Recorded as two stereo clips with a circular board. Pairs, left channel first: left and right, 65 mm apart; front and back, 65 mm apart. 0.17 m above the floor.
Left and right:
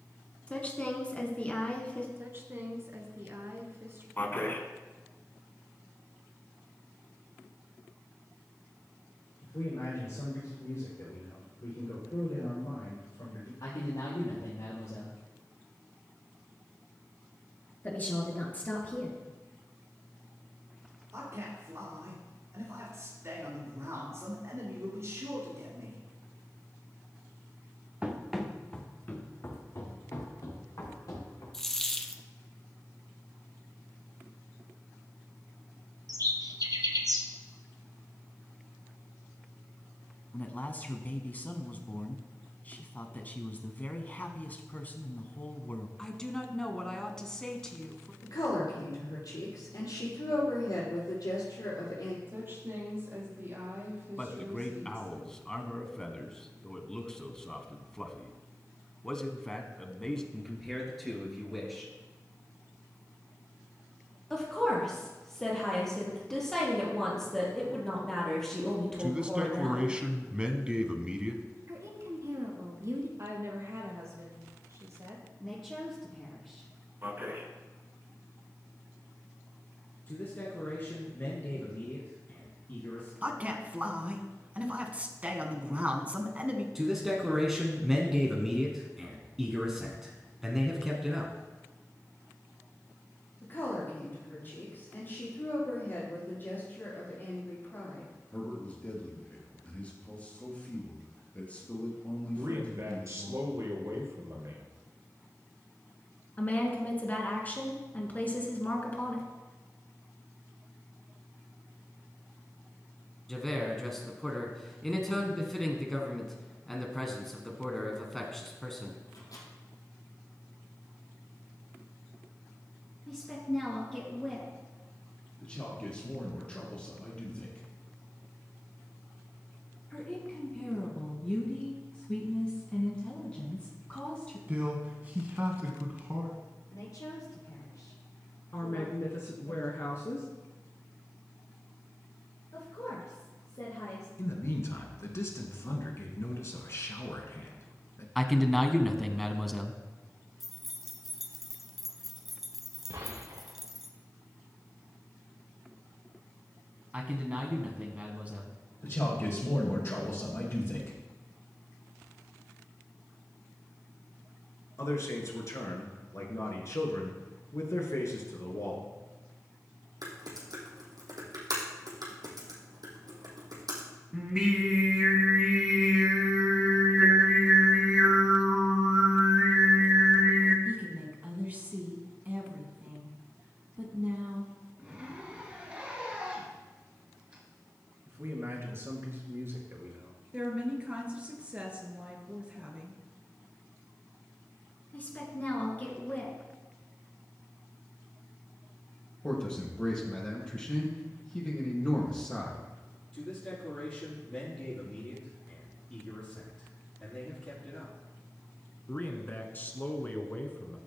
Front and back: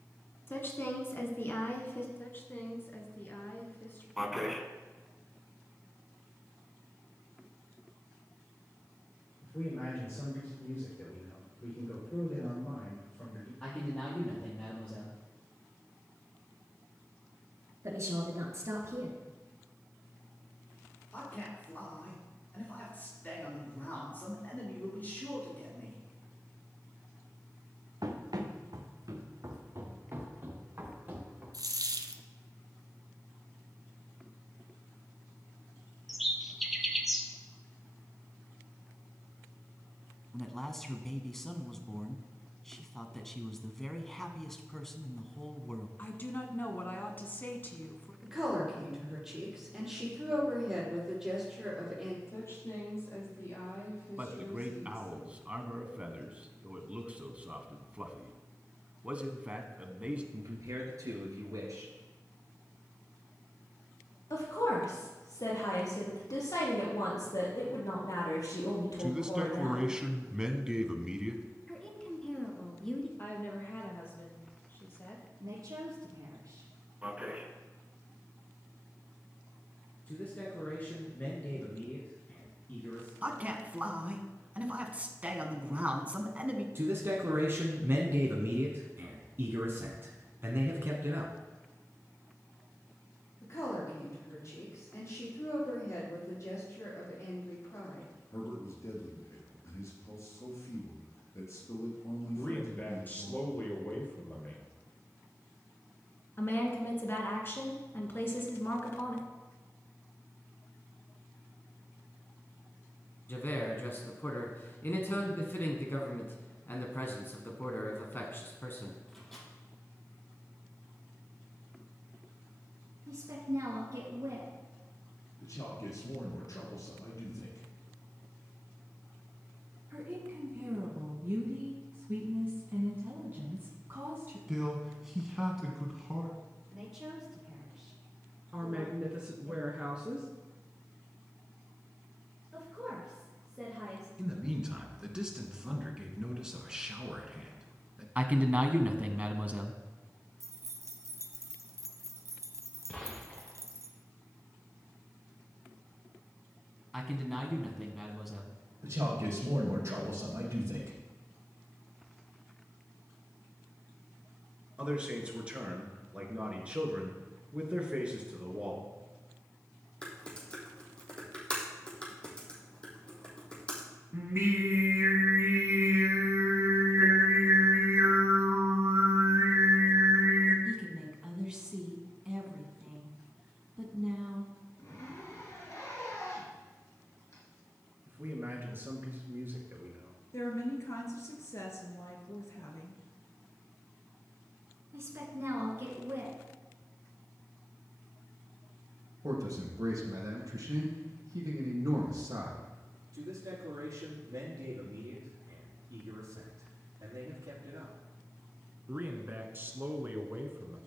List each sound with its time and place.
0.5 s a woman speaking: 30° left, 1.7 m
2.2 s a woman speaking: 50° right, 2 m
4.2 s a man speaking: 85° left, 1.2 m
9.4 s a man speaking: 55° left, 6 m
13.6 s a man speaking: 70° left, 4.5 m
17.8 s a woman speaking: 150° left, 3 m
21.1 s a man speaking: 55° right, 3.5 m
28.0 s running footsteps: 160° right, 2.0 m; by 31.4 s 115° left, 5.5 m
31.5 s a dropped coin: 175° left, 0.9 m
36.1 s a bird: 95° right, 1.3 m
40.3 s a man speaking: 80° left, 1.1 m
46.0 s a woman speaking: 20° left, 1.3 m
48.2 s a woman speaking: 95° left, 6 m
52.3 s a woman speaking: 40° right, 5 m
54.2 s a man speaking: 155° left, 1.3 m
60.3 s a man speaking: straight behind, 2.5 m
64.3 s a woman speaking: 5° left, 4 m
69.0 s a man speaking: 125° right, 1.0 m
71.7 s a woman speaking: 75° right, 2.5 m
73.2 s a woman speaking: 50° right, 3.5 m
75.4 s a woman speaking: 170° left, 3.5 m
77.0 s a man speaking: 125° right, 2 m
80.1 s a man speaking: 50° left, 2 m
83.2 s a man speaking: 135° right, 1.5 m
86.8 s a man speaking: 170° right, 1.3 m
93.4 s a woman speaking: 35° left, 6 m
98.3 s a man speaking: 25° left, 3.5 m
102.4 s a man speaking: 60° right, 2.5 m
106.4 s a woman speaking: 35° left, 2 m
113.3 s a man speaking: 10° left, 1.5 m
119.1 s a microwave: 85° left, 5.5 m
123.1 s a woman speaking: 170° left, 3 m
125.4 s a man speaking: 20° left, 4.5 m
129.9 s a woman speaking: 150° left, 1.8 m
134.5 s a man speaking: 105° right, 1.6 m
136.7 s a woman speaking: 95° left, 4.5 m
138.5 s a woman speaking: 115° left, 1.6 m
142.5 s a woman speaking: 95° left, 3 m
144.2 s a man speaking: 105° left, 2 m
148.2 s a man speaking: 175° left, 1.1 m
150.4 s keys jangling: 175° right, 1.2 m
152.9 s a gunshot: 70° right, 3 m
156.9 s a man speaking: 95° right, 1.4 m
158.8 s a man speaking: 135° left, 6 m
164.8 s a man speaking: 110° left, 2.5 m
170.0 s typing on a keyboard: 75° right, 2.5 m
174.1 s singing: 165° right, 2 m
180.7 s a woman speaking: 115° right, 1.8 m
184.8 s a zipper: 20° right, 2.5 m
188.1 s a man speaking: 135° right, 3 m
190.3 s a woman speaking: 25° right, 2.5 m
194.9 s a woman speaking: 145° left, 2.5 m
199.2 s a man speaking: 165° left, 3.5 m
203.1 s a man speaking: 160° left, 4.5 m
208.9 s a man speaking: 140° left, 1.4 m